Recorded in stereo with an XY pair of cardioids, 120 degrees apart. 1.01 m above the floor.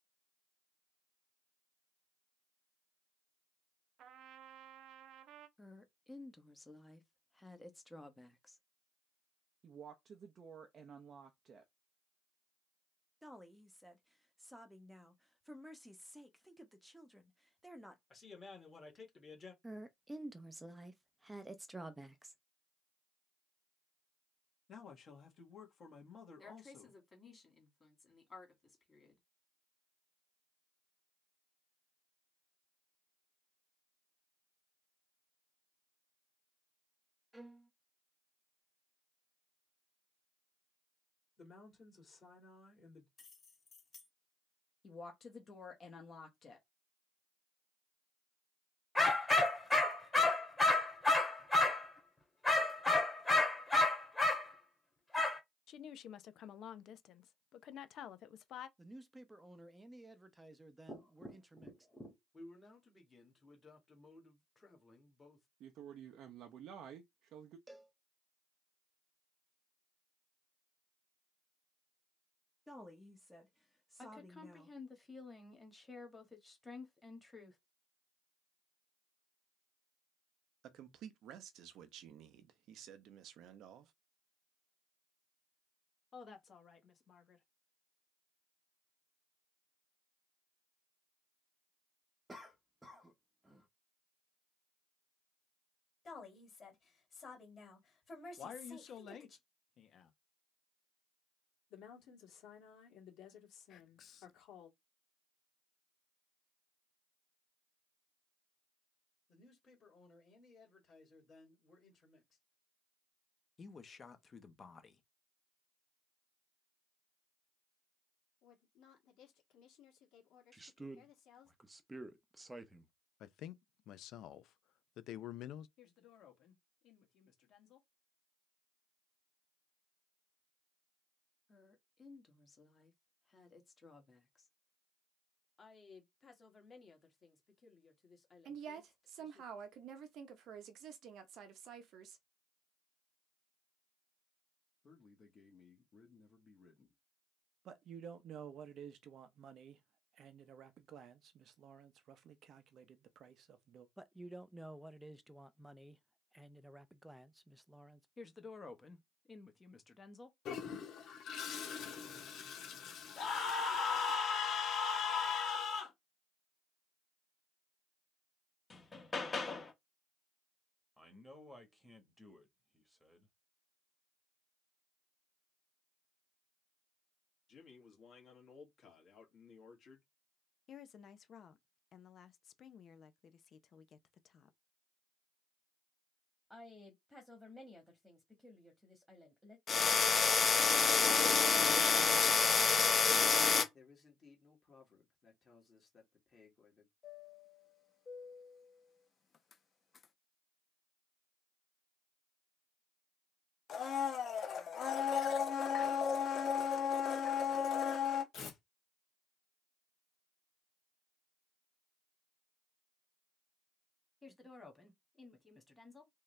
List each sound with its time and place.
4.0 s a trumpet: 60° right, 0.5 m
5.6 s a woman speaking: 10° left, 1.0 m
9.6 s a woman speaking: 40° right, 0.7 m
13.2 s a woman speaking: straight ahead, 1.0 m
18.1 s a man speaking: 30° left, 1.8 m
19.6 s a woman speaking: 10° right, 0.7 m
24.7 s a man speaking: 45° left, 1.8 m
26.4 s a woman speaking: 25° left, 2.5 m
37.3 s a violin: 10° right, 0.5 m
41.4 s a woman speaking: 35° left, 2 m
43.2 s keys jangling: 35° left, 2.5 m
44.8 s a woman speaking: 35° left, 1.2 m
49.0 s a dog barking: 15° left, 1.6 m
55.7 s a woman speaking: 60° left, 0.6 m
58.8 s a man speaking: 10° right, 0.8 m
60.9 s tapping: 10° left, 1.5 m
62.3 s a man speaking: 20° left, 1.6 m
65.6 s a man speaking: 65° right, 0.7 m
67.7 s a cowbell: 10° right, 0.7 m
72.7 s a woman speaking: 5° left, 1.0 m
74.0 s a woman speaking: 15° left, 1.7 m
80.6 s a man speaking: 65° right, 0.8 m
86.1 s a woman speaking: 40° left, 1.4 m
92.3 s a cough: 10° right, 1.0 m
96.0 s a woman speaking: 35° left, 2.5 m
98.4 s a man speaking: 55° left, 1.0 m
101.7 s a woman speaking: 70° left, 2 m
103.7 s whispering: 55° left, 0.5 m
109.3 s a man speaking: 40° left, 2.5 m
113.6 s a man speaking: 35° left, 0.9 m
118.4 s a woman speaking: 70° left, 2 m
120.5 s a man speaking: 15° right, 0.8 m
123.2 s a man speaking: 70° left, 0.5 m
125.8 s a woman speaking: 60° left, 1.9 m
131.5 s a woman speaking: 30° left, 1.5 m
135.6 s a woman speaking: 30° left, 1.7 m
138.4 s a woman speaking: 65° right, 1.0 m
144.8 s a man speaking: 40° left, 1.3 m
147.7 s a man speaking: 55° right, 0.8 m
154.0 s a man speaking: 5° right, 0.6 m
158.2 s a woman speaking: 25° left, 1.0 m
160.4 s a toilet flushing: 65° left, 1.3 m
163.2 s a scream: 50° left, 2 m
168.7 s hammering: 25° left, 1.1 m
171.0 s a man speaking: straight ahead, 1.3 m
177.5 s a man speaking: 50° left, 2 m
180.7 s a woman speaking: 50° left, 0.7 m
186.5 s a woman speaking: straight ahead, 1.4 m
189.7 s a drill: 35° left, 0.8 m
193.7 s a man speaking: 35° left, 1.9 m
197.0 s a chime: 35° left, 0.7 m
203.7 s a blender: 50° left, 0.9 m
208.3 s tearing paper: 55° left, 1.6 m
214.2 s a woman speaking: 10° left, 1.7 m